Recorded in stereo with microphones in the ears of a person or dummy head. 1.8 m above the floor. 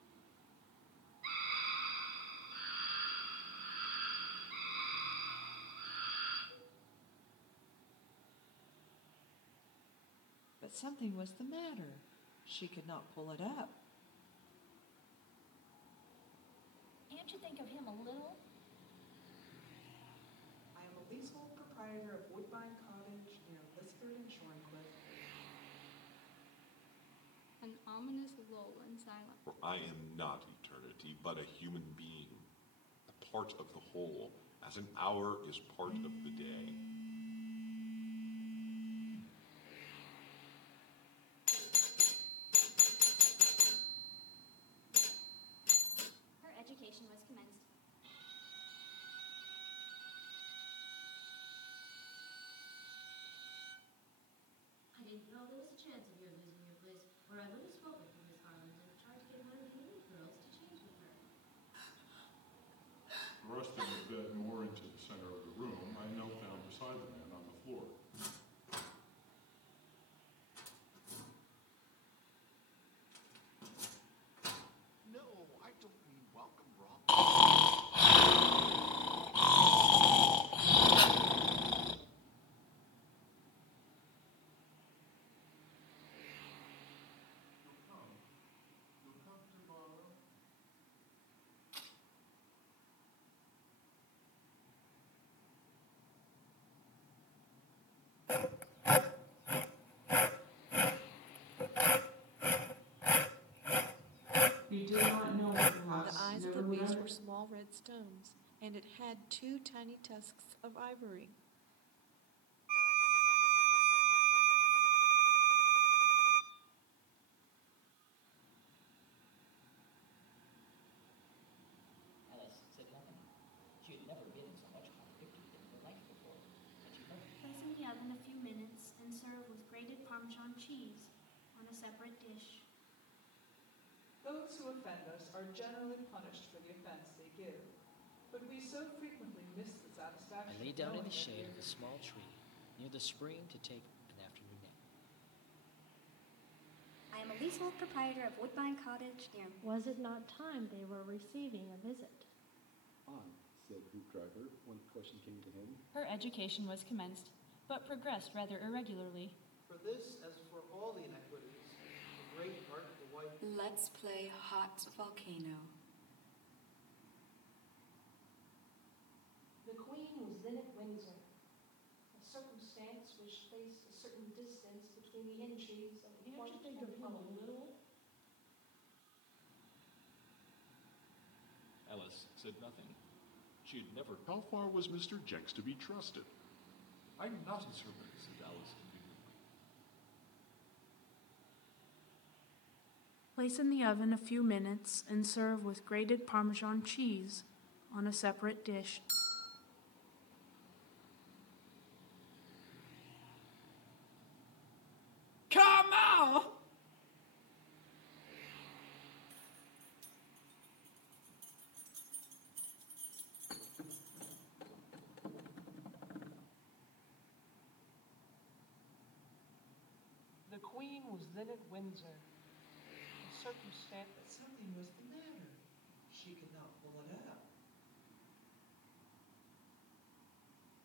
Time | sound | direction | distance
1.2 | a scream | 60° right (ahead or behind) | 2.5 m
6.5 | a cowbell | 60° right (ahead or behind) | 9 m
10.6 | a woman speaking | 30° left (ahead or behind) | 0.8 m
17.1 | a woman speaking | 45° left (ahead or behind) | 1.8 m
20.8 | a woman speaking | 10° right (ahead or behind) | 6 m
27.6 | a woman speaking | 60° left (ahead or behind) | 1.0 m
29.5 | a man speaking | 30° left (ahead or behind) | 1.4 m
35.8 | a phone buzzing | 60° left (ahead or behind) | 3 m
41.5 | a doorbell | 45° left (ahead or behind) | 0.8 m
46.4 | a woman speaking | 5° right (ahead or behind) | 3.5 m
48.0 | a violin | 30° right (ahead or behind) | 1.9 m
54.9 | a woman speaking | 55° right (ahead or behind) | 9.5 m
61.7 | crying | 25° right (ahead or behind) | 3.5 m
63.4 | a man speaking | 40° left (ahead or behind) | 6.5 m
68.1 | a cupboard door | 15° left (ahead or behind) | 2 m
75.0 | a man speaking | 5° right (ahead or behind) | 2 m
77.1 | snoring | 20° left (ahead or behind) | 1.2 m
81.0 | breathing | 30° left (ahead or behind) | 0.7 m
87.6 | a man speaking | 25° right (ahead or behind) | 9.5 m
91.7 | a camera shutter | 15° left (ahead or behind) | 4 m
98.3 | sawing | 15° left (ahead or behind) | 0.8 m
104.7 | a woman speaking | 60° right (ahead or behind) | 4.5 m
106.0 | a woman speaking | 45° right (ahead or behind) | 0.6 m
112.7 | a violin | 45° right (ahead or behind) | 0.7 m
122.3 | a man speaking | 45° left (ahead or behind) | 7 m
127.4 | a woman speaking | 45° left (ahead or behind) | 3.5 m
134.2 | a woman speaking | 20° left (ahead or behind) | 5.5 m
140.5 | a man speaking | 65° left (ahead or behind) | 0.7 m
147.1 | a woman speaking | 45° right (ahead or behind) | 1.5 m
149.6 | a woman speaking | 15° right (ahead or behind) | 0.7 m
153.1 | a man speaking | 25° right (ahead or behind) | 0.9 m
155.9 | a woman speaking | 30° left (ahead or behind) | 1.3 m
159.7 | a man speaking | 20° left (ahead or behind) | 7 m
163.4 | a woman speaking | 40° right (ahead or behind) | 1.2 m
169.6 | a woman speaking | 5° right (ahead or behind) | 4.5 m
176.2 | a woman speaking | 10° left (ahead or behind) | 6.5 m
181.9 | a man speaking | 35° left (ahead or behind) | 1.4 m
184.3 | a man speaking | 70° left (ahead or behind) | 0.7 m
187.2 | a man speaking | 25° left (ahead or behind) | 3 m
193.4 | a woman speaking | 60° left (ahead or behind) | 0.7 m
199.1 | a bell | 35° left (ahead or behind) | 4 m
205.5 | a shout | 45° left (ahead or behind) | 0.9 m
209.3 | keys jangling | 20° right (ahead or behind) | 2 m
213.5 | a thud | 45° left (ahead or behind) | 1.5 m
220.5 | a woman speaking | 10° left (ahead or behind) | 1.0 m
224.2 | a woman speaking | 60° right (ahead or behind) | 9 m